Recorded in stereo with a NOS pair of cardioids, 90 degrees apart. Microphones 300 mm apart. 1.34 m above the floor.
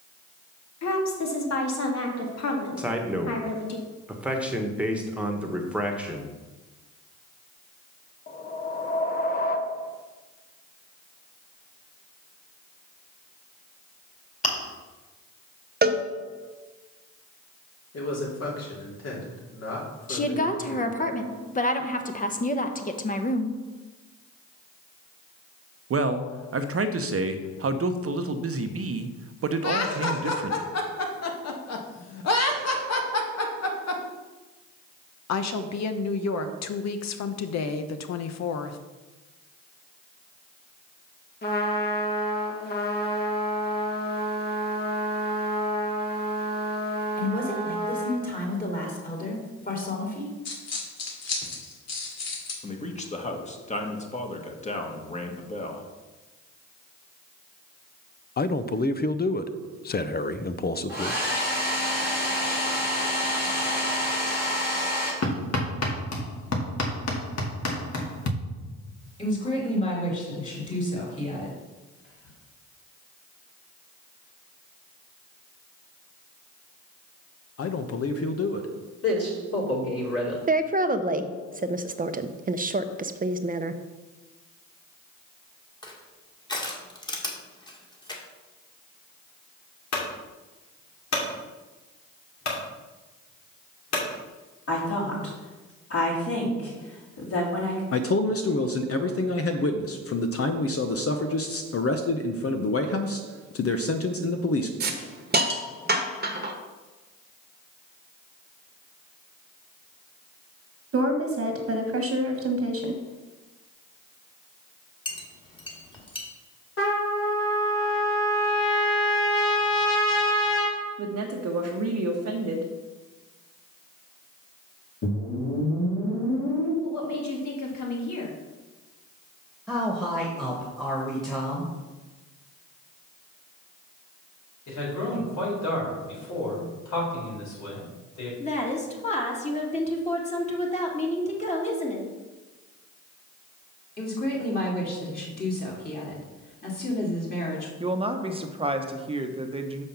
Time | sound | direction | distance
0.8 | a woman speaking | 60° left | 2.0 m
2.8 | a man speaking | 5° right | 1.4 m
8.3 | a whoosh | 30° left | 0.8 m
14.4 | chewing | 25° left | 2.5 m
15.8 | a cowbell | 30° right | 0.8 m
17.9 | a man speaking | 55° left | 3 m
20.1 | a woman speaking | 25° left | 1.0 m
25.9 | a man speaking | 50° right | 0.8 m
29.6 | laughter | 60° left | 1.7 m
35.3 | a woman speaking | 60° left | 0.9 m
41.4 | a trumpet | 35° left | 1.4 m
47.2 | a woman speaking | 30° left | 3 m
50.5 | a dropped coin | 60° left | 2 m
52.6 | a man speaking | 25° left | 1.5 m
58.4 | a man speaking | 30° left | 0.6 m
60.9 | a hair dryer | 35° left | 2.5 m
65.2 | hammering | 55° left | 2 m
69.2 | a woman speaking | 25° left | 4 m
72.0 | whispering | 55° left | 4 m
77.6 | a man speaking | 50° left | 0.9 m
79.0 | a man speaking | 50° left | 3.5 m
80.5 | a woman speaking | 30° right | 0.7 m
85.8 | crushing | 15° left | 1.8 m
89.9 | a clunk | 65° left | 2.5 m
94.7 | a woman speaking | 50° left | 3.5 m
97.9 | a man speaking | 50° left | 0.7 m
104.8 | a hiss | 35° right | 1.2 m
110.9 | a woman speaking | 50° right | 1.3 m
115.0 | a clink | 15° left | 2 m
116.8 | a trumpet | 45° left | 2 m
121.0 | a woman speaking | 65° right | 1.0 m
125.0 | a whoosh | 50° left | 3 m
126.8 | a woman speaking | 65° left | 2.5 m
129.7 | a man speaking | straight ahead | 1.7 m
134.7 | a man speaking | 70° left | 4 m
138.4 | a woman speaking | 20° left | 2.0 m
144.0 | a woman speaking | 30° left | 3 m
147.8 | a woman speaking | 20° right | 1.0 m